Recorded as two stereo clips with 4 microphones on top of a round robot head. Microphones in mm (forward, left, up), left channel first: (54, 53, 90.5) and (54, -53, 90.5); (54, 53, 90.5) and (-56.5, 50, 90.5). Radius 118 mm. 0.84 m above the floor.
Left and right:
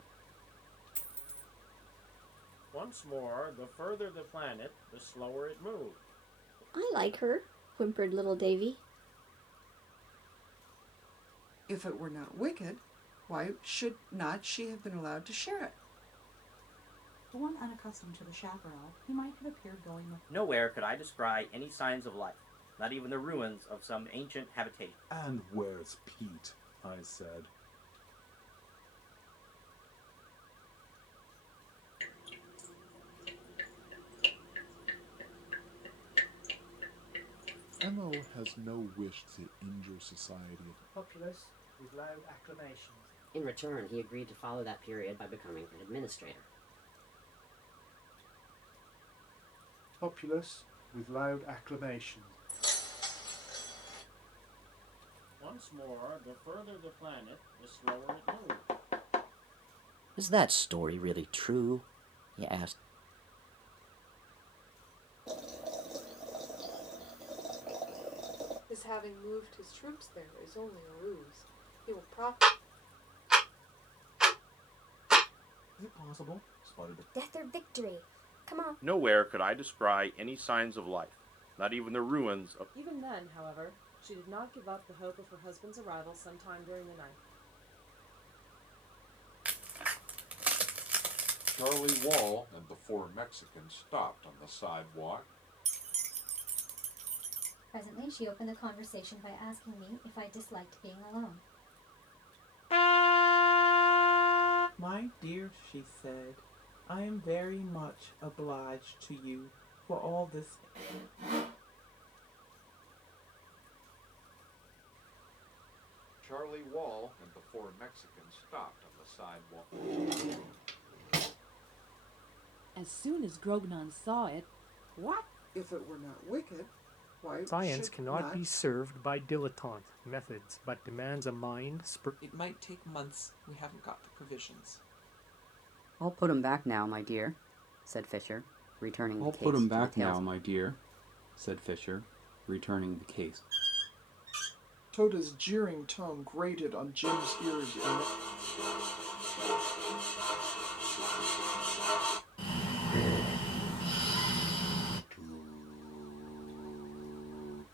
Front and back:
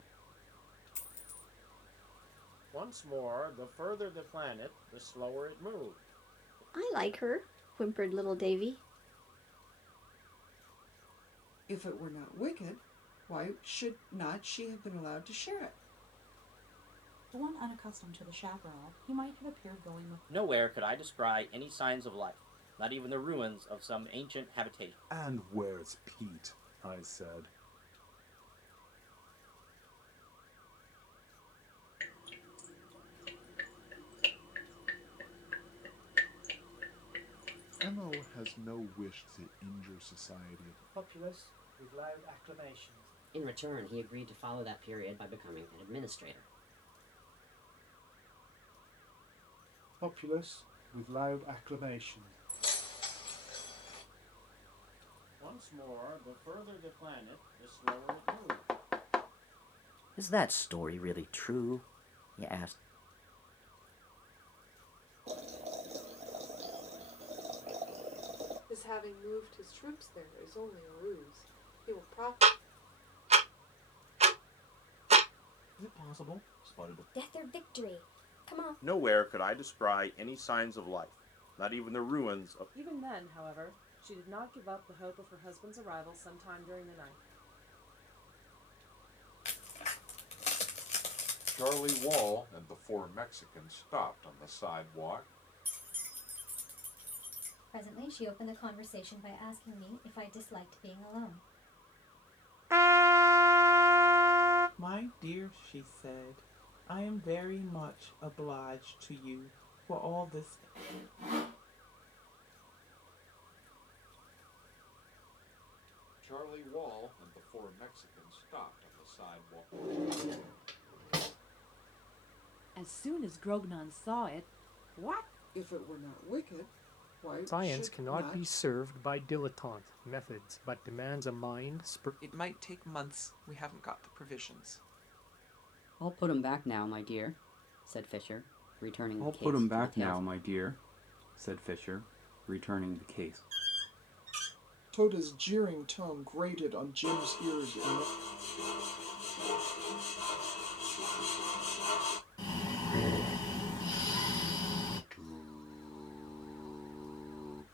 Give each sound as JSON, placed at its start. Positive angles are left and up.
{"t": 0.9, "sound": "a dropped coin", "azimuth_deg": 10, "distance_m": 2.0}
{"t": 2.7, "sound": "a man speaking", "azimuth_deg": 145, "distance_m": 1.0}
{"t": 6.7, "sound": "a woman speaking", "azimuth_deg": -95, "distance_m": 0.8}
{"t": 11.7, "sound": "a woman speaking", "azimuth_deg": -5, "distance_m": 1.8}
{"t": 17.3, "sound": "a woman speaking", "azimuth_deg": 150, "distance_m": 1.5}
{"t": 20.3, "sound": "a man speaking", "azimuth_deg": 155, "distance_m": 1.0}
{"t": 25.1, "sound": "a man speaking", "azimuth_deg": 130, "distance_m": 0.7}
{"t": 32.0, "sound": "dripping", "azimuth_deg": 70, "distance_m": 1.8}
{"t": 37.8, "sound": "a man speaking", "azimuth_deg": -80, "distance_m": 0.6}
{"t": 41.0, "sound": "a man speaking", "azimuth_deg": 150, "distance_m": 2.0}
{"t": 43.3, "sound": "a man speaking", "azimuth_deg": 160, "distance_m": 1.5}
{"t": 50.0, "sound": "a man speaking", "azimuth_deg": 175, "distance_m": 1.5}
{"t": 52.5, "sound": "keys jangling", "azimuth_deg": 45, "distance_m": 2.5}
{"t": 55.4, "sound": "a man speaking", "azimuth_deg": -125, "distance_m": 1.2}
{"t": 57.9, "sound": "knocking", "azimuth_deg": 85, "distance_m": 0.8}
{"t": 60.2, "sound": "a man speaking", "azimuth_deg": -65, "distance_m": 0.5}
{"t": 65.3, "sound": "boiling", "azimuth_deg": -175, "distance_m": 1.2}
{"t": 68.7, "sound": "a woman speaking", "azimuth_deg": 55, "distance_m": 2.5}
{"t": 72.4, "sound": "ticking", "azimuth_deg": -175, "distance_m": 0.7}
{"t": 75.8, "sound": "a man speaking", "azimuth_deg": 45, "distance_m": 1.3}
{"t": 77.2, "sound": "a woman speaking", "azimuth_deg": -30, "distance_m": 1.0}
{"t": 78.8, "sound": "a man speaking", "azimuth_deg": -25, "distance_m": 0.7}
{"t": 82.8, "sound": "a woman speaking", "azimuth_deg": -125, "distance_m": 0.9}
{"t": 89.5, "sound": "a crack", "azimuth_deg": -20, "distance_m": 0.7}
{"t": 91.5, "sound": "a man speaking", "azimuth_deg": 60, "distance_m": 1.5}
{"t": 95.7, "sound": "keys jangling", "azimuth_deg": -105, "distance_m": 0.7}
{"t": 97.7, "sound": "a woman speaking", "azimuth_deg": 45, "distance_m": 2.5}
{"t": 102.7, "sound": "a trumpet", "azimuth_deg": 115, "distance_m": 0.7}
{"t": 104.8, "sound": "a woman speaking", "azimuth_deg": 55, "distance_m": 1.4}
{"t": 110.8, "sound": "sawing", "azimuth_deg": -130, "distance_m": 1.0}
{"t": 116.2, "sound": "a man speaking", "azimuth_deg": 15, "distance_m": 1.8}
{"t": 119.7, "sound": "a drawer", "azimuth_deg": -120, "distance_m": 0.9}
{"t": 122.8, "sound": "a woman speaking", "azimuth_deg": -85, "distance_m": 0.6}
{"t": 125.5, "sound": "a woman speaking", "azimuth_deg": 30, "distance_m": 2.0}
{"t": 127.5, "sound": "a man speaking", "azimuth_deg": 40, "distance_m": 0.5}
{"t": 132.2, "sound": "a woman speaking", "azimuth_deg": 85, "distance_m": 1.0}
{"t": 136.0, "sound": "a man speaking", "azimuth_deg": -30, "distance_m": 0.6}
{"t": 139.2, "sound": "a man speaking", "azimuth_deg": -115, "distance_m": 0.7}
{"t": 143.5, "sound": "a squeak", "azimuth_deg": -155, "distance_m": 0.7}
{"t": 144.9, "sound": "a woman speaking", "azimuth_deg": -165, "distance_m": 1.1}
{"t": 147.0, "sound": "dishes clattering", "azimuth_deg": 10, "distance_m": 1.6}
{"t": 152.4, "sound": "breathing", "azimuth_deg": 55, "distance_m": 3.0}
{"t": 155.1, "sound": "singing", "azimuth_deg": 85, "distance_m": 1.6}